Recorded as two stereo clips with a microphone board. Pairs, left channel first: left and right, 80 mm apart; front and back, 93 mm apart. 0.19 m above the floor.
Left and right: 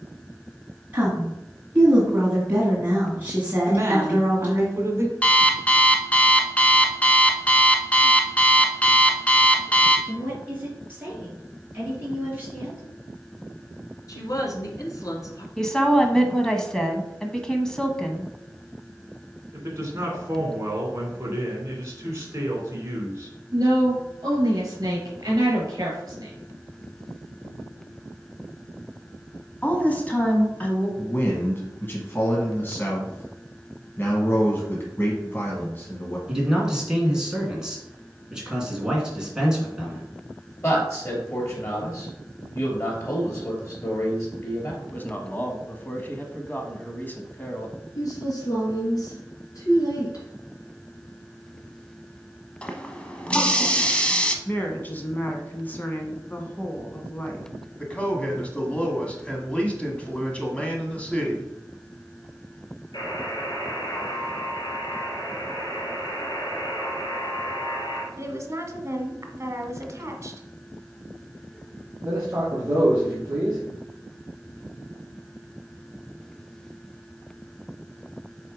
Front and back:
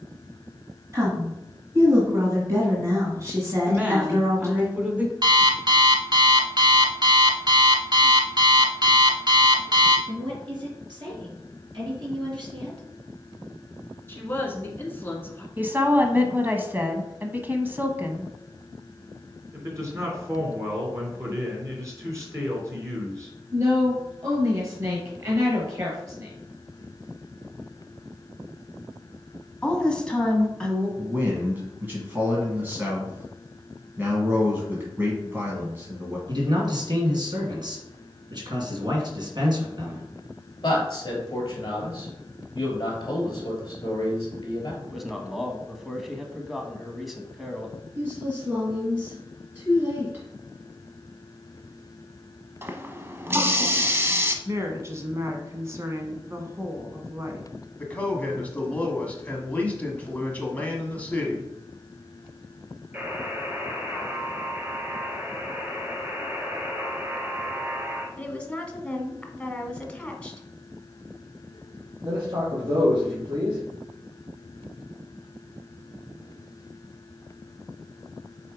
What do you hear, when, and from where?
0.9 s a woman speaking: 150° right, 1.7 m
3.6 s a woman speaking: 115° right, 1.6 m
5.2 s an alarm clock: 160° left, 0.9 m
10.1 s a woman speaking: 150° right, 4 m
14.1 s a woman speaking: 60° left, 1.8 m
15.6 s a woman speaking: 155° left, 1.0 m
19.5 s a man speaking: 135° right, 2.5 m
23.5 s a woman speaking: 130° right, 3.5 m
29.6 s a woman speaking: 60° left, 1.5 m
31.0 s a man speaking: 130° left, 1.4 m
36.3 s a man speaking: 170° right, 2.5 m
40.6 s a man speaking: 45° left, 3 m
44.8 s a man speaking: 95° left, 1.0 m
48.0 s a woman speaking: 115° left, 2 m
52.6 s a running tap: 150° left, 0.7 m
54.5 s a woman speaking: 140° left, 1.2 m
57.8 s a man speaking: 40° left, 1.3 m
62.9 s a buzzer: 110° left, 2.5 m
68.2 s a woman speaking: 70° right, 1.2 m
72.0 s a man speaking: 150° right, 3 m